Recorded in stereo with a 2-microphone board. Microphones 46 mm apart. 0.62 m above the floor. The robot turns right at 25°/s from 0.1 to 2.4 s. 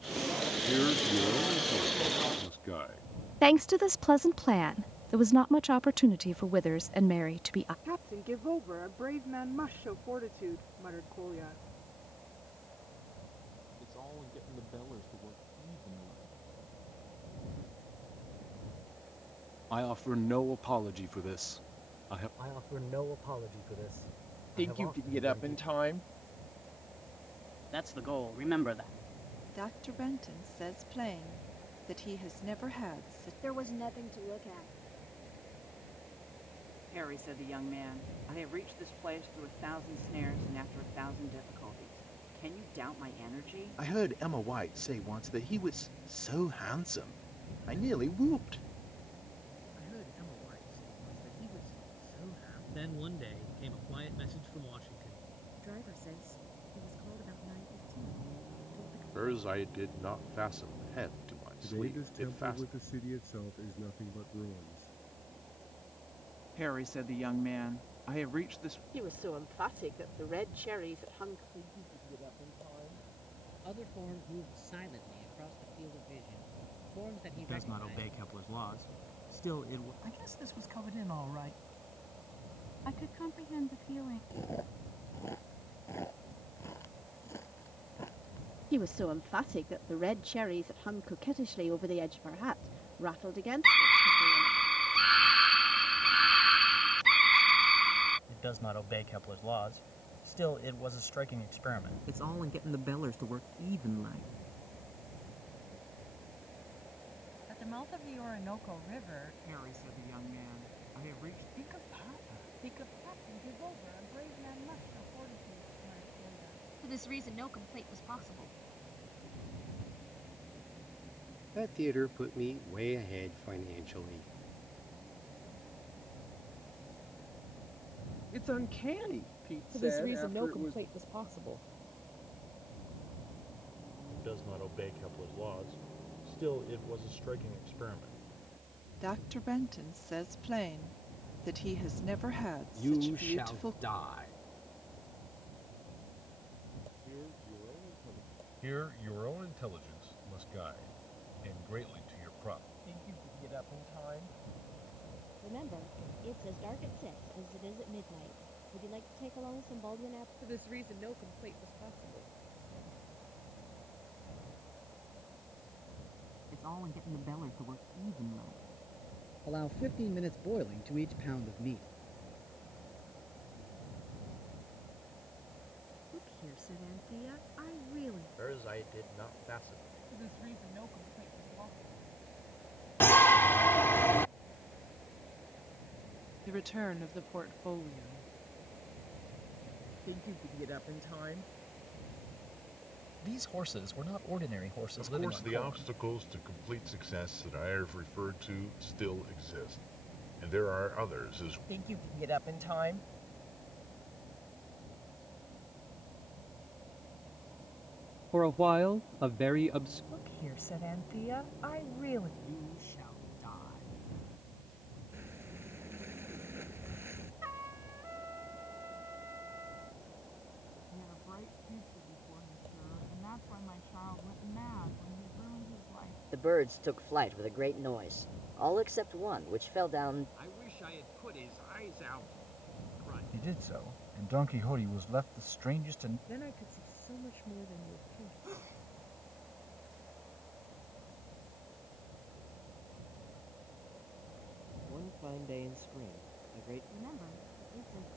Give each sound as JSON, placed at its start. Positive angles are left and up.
{"t": 0.7, "sound": "a man speaking", "azimuth_deg": 50}
{"t": 3.4, "sound": "a woman speaking", "side_deg": -5}
{"t": 7.8, "sound": "a woman speaking", "side_deg": -55}
{"t": 13.8, "sound": "a man speaking", "side_deg": 15}
{"t": 19.7, "sound": "a man speaking", "side_deg": 0}
{"t": 22.4, "sound": "a man speaking", "side_deg": -60}
{"t": 24.6, "sound": "a woman speaking", "side_deg": 30}
{"t": 27.7, "sound": "a man speaking", "side_deg": -5}
{"t": 29.6, "sound": "a woman speaking", "side_deg": 10}
{"t": 33.4, "sound": "a woman speaking", "side_deg": 30}
{"t": 36.9, "sound": "a woman speaking", "side_deg": -45}
{"t": 43.8, "sound": "a man speaking", "side_deg": 20}
{"t": 49.8, "sound": "a man speaking", "side_deg": 30}
{"t": 52.7, "sound": "a man speaking", "side_deg": 10}
{"t": 55.6, "sound": "a woman speaking", "side_deg": -60}
{"t": 59.1, "sound": "a man speaking", "side_deg": -20}
{"t": 61.6, "sound": "a man speaking", "side_deg": 65}
{"t": 66.5, "sound": "a woman speaking", "side_deg": -5}
{"t": 68.9, "sound": "a woman speaking", "side_deg": -35}
{"t": 71.5, "sound": "a woman speaking", "side_deg": -75}
{"t": 73.6, "sound": "a man speaking", "side_deg": -10}
{"t": 77.3, "sound": "a man speaking", "side_deg": 75}
{"t": 80.0, "sound": "a man speaking", "side_deg": -70}
{"t": 82.8, "sound": "a woman speaking", "side_deg": 40}
{"t": 84.3, "sound": "chewing", "side_deg": 85}
{"t": 88.7, "sound": "a woman speaking", "side_deg": -20}
{"t": 93.6, "sound": "a scream", "side_deg": 5}
{"t": 98.3, "sound": "a man speaking", "side_deg": 75}
{"t": 102.1, "sound": "a man speaking", "side_deg": -60}
{"t": 107.5, "sound": "a woman speaking", "side_deg": 10}
{"t": 109.4, "sound": "a woman speaking", "side_deg": -75}
{"t": 111.6, "sound": "a woman speaking", "side_deg": -40}
{"t": 113.0, "sound": "a woman speaking", "side_deg": -75}
{"t": 116.8, "sound": "a woman speaking", "side_deg": 10}
{"t": 121.5, "sound": "a man speaking", "side_deg": -10}
{"t": 128.3, "sound": "a woman speaking", "side_deg": 25}
{"t": 129.7, "sound": "a woman speaking", "side_deg": -85}
{"t": 134.1, "sound": "a man speaking", "side_deg": -30}
{"t": 139.0, "sound": "a woman speaking", "side_deg": 5}
{"t": 142.8, "sound": "a man speaking", "side_deg": 50}
{"t": 147.1, "sound": "a man speaking", "side_deg": -75}
{"t": 148.6, "sound": "a man speaking", "side_deg": -30}
{"t": 152.8, "sound": "a woman speaking", "side_deg": -30}
{"t": 155.4, "sound": "a woman speaking", "side_deg": -25}
{"t": 160.4, "sound": "a woman speaking", "side_deg": -35}
{"t": 166.5, "sound": "a man speaking", "side_deg": -65}
{"t": 169.5, "sound": "a man speaking", "side_deg": 25}
{"t": 176.1, "sound": "a woman speaking", "side_deg": -15}
{"t": 178.4, "sound": "a man speaking", "side_deg": 40}
{"t": 180.1, "sound": "a woman speaking", "side_deg": -35}
{"t": 183.0, "sound": "a shout", "side_deg": 60}
{"t": 186.5, "sound": "a woman speaking", "side_deg": 5}
{"t": 190.1, "sound": "a woman speaking", "side_deg": -80}
{"t": 193.2, "sound": "a man speaking", "side_deg": 0}
{"t": 195.0, "sound": "a man speaking", "side_deg": -25}
{"t": 201.7, "sound": "a woman speaking", "side_deg": -65}
{"t": 208.3, "sound": "a man speaking", "side_deg": -25}
{"t": 210.1, "sound": "a woman speaking", "side_deg": 55}
{"t": 212.4, "sound": "a man speaking", "side_deg": 70}
{"t": 215.1, "sound": "breathing", "side_deg": -65}
{"t": 217.4, "sound": "a trumpet", "side_deg": -75}
{"t": 220.9, "sound": "a woman speaking", "side_deg": 65}
{"t": 226.3, "sound": "a man speaking", "side_deg": -60}
{"t": 230.4, "sound": "a man speaking", "side_deg": -25}
{"t": 233.3, "sound": "a man speaking", "side_deg": -65}
{"t": 236.3, "sound": "a woman speaking", "side_deg": 50}
{"t": 238.4, "sound": "a sneeze", "side_deg": -70}
{"t": 244.9, "sound": "a man speaking", "side_deg": -50}
{"t": 246.9, "sound": "a woman speaking", "side_deg": -60}